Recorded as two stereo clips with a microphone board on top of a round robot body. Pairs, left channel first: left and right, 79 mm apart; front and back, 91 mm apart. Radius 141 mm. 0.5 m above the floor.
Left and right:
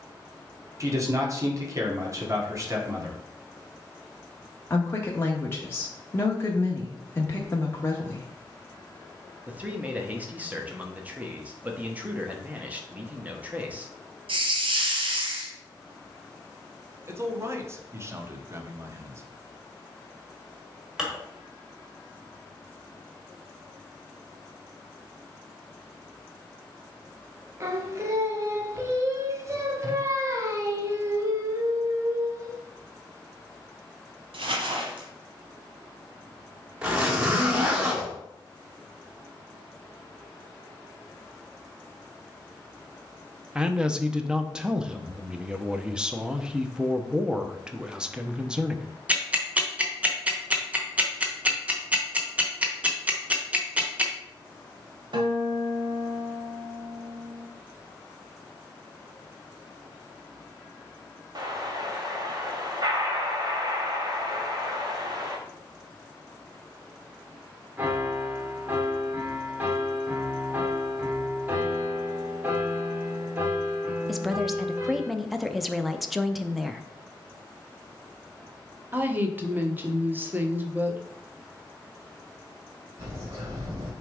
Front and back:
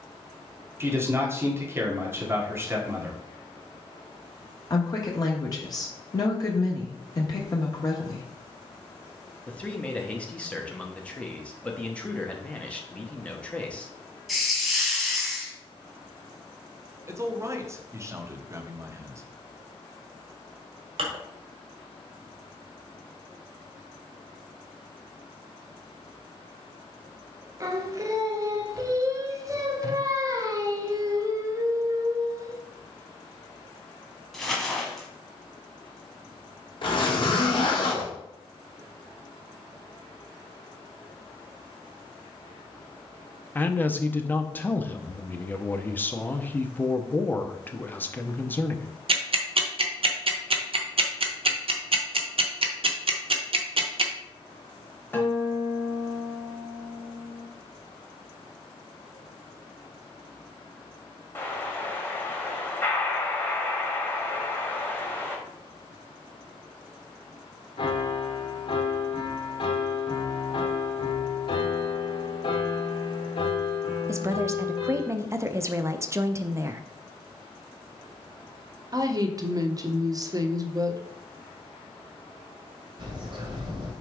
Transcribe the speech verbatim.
She does not seem to care much about her stepmother. I'm quick at languages, know a good many, and pick them up readily. The three made a hasty search among the trees, but the intruder had vanished, leaving no trace. It's all right, he shouted, grabbing my hand. I'm gonna be surprised. And as he did not tell him the meaning of what he saw, he forbore to ask him concerning it. His brothers and a great many other Israelites joined him there. I hate to mention these things, but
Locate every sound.
0.8 s a man speaking: 125° right, 2.0 m
4.7 s a woman speaking: 40° left, 1.1 m
9.5 s a man speaking: 55° right, 1.2 m
14.3 s a hiss: 90° right, 1.2 m
17.1 s a man speaking: 130° right, 1.1 m
21.0 s dishes clattering: 170° right, 1.6 m
27.6 s singing: 135° right, 1.1 m
34.3 s crumpling: 85° right, 1.0 m
36.8 s a zipper: 20° right, 3 m
43.5 s a man speaking: 30° right, 0.9 m
49.1 s ticking: 160° right, 0.9 m
55.1 s a guitar: 70° right, 1.4 m
61.4 s an explosion: 65° right, 2.5 m
67.8 s a piano: 25° right, 1.3 m
74.1 s a woman speaking: 175° right, 0.8 m
78.9 s a woman speaking: 145° right, 1.1 m
83.0 s a bird: 140° right, 2.5 m